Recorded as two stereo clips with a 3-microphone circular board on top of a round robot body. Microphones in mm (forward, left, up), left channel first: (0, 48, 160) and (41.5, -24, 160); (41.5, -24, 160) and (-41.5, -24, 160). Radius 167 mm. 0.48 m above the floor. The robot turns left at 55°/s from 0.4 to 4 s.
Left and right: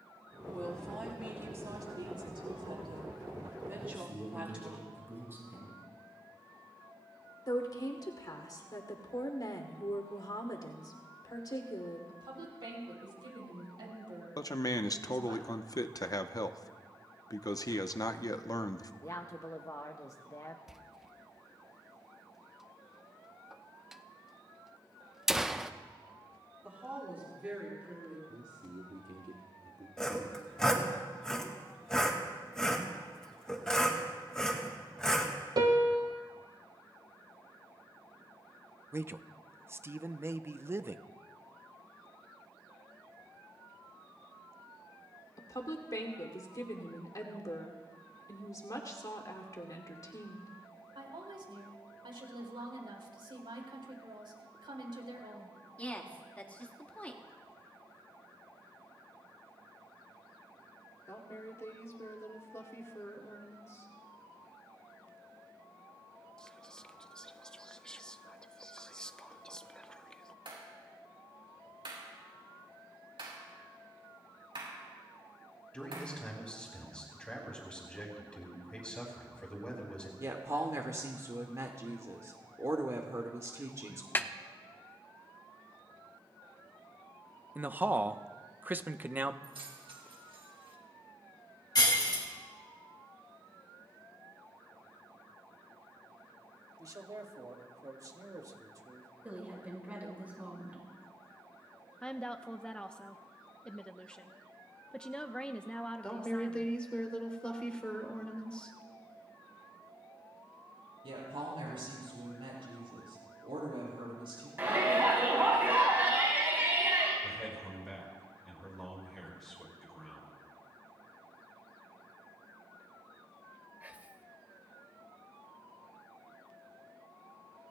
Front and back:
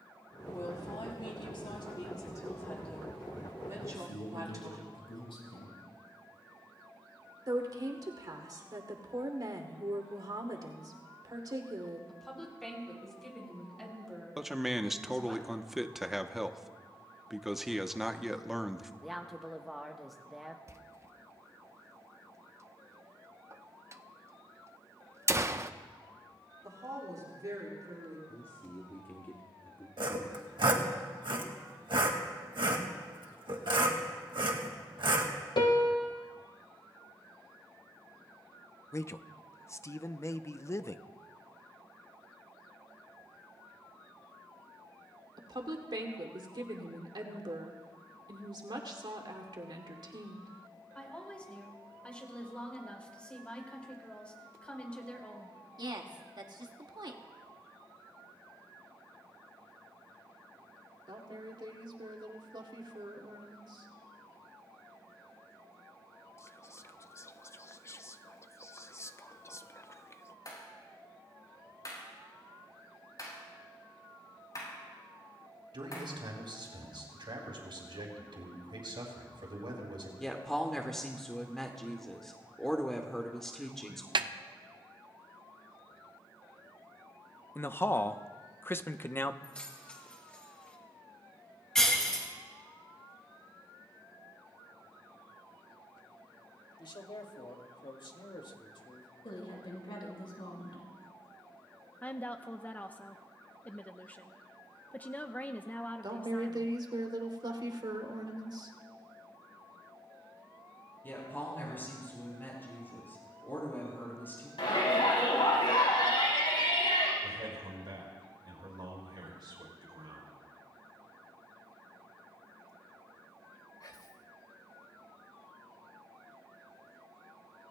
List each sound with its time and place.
0.5 s a woman speaking: 55° left, 6 m; by 4.8 s 135° right, 6 m
3.8 s a man speaking: 15° left, 8 m; by 5.8 s straight ahead, 8 m
7.5 s a woman speaking: 150° left, 2.5 m
12.1 s a woman speaking: 85° right, 5.5 m
14.4 s a man speaking: 95° left, 0.9 m
19.0 s a woman speaking: 90° left, 1.1 m
20.7 s a door slam: 140° right, 0.9 m
26.6 s a woman speaking: 130° right, 8.5 m
28.3 s a man speaking: 60° right, 1.9 m
30.0 s sawing: 160° right, 2.0 m
35.6 s a piano: 25° right, 1.6 m
38.9 s a man speaking: 25° right, 0.8 m
45.4 s a woman speaking: 165° left, 2.5 m
51.0 s a woman speaking: 75° right, 4 m
55.8 s a woman speaking: 170° right, 1.7 m
61.1 s a woman speaking: 170° left, 2.5 m
66.4 s whispering: 40° left, 0.8 m
70.5 s a clap: 45° right, 7 m
75.7 s a man speaking: 160° right, 4 m
80.2 s a woman speaking: 80° right, 1.6 m
84.2 s a snare drum: 175° right, 0.7 m
87.5 s a man speaking: 20° right, 0.9 m
89.4 s keys jangling: 75° right, 2.0 m
91.8 s breaking glass: 85° left, 2.5 m
96.8 s a man speaking: 15° right, 2.5 m
99.2 s a woman speaking: 10° left, 5 m
102.0 s a woman speaking: 50° left, 0.9 m
106.0 s a woman speaking: 165° right, 2 m
111.0 s a woman speaking: 65° right, 7.5 m
114.6 s a shout: 5° left, 6 m
117.2 s a man speaking: 150° right, 5 m
123.8 s whispering: 5° left, 2 m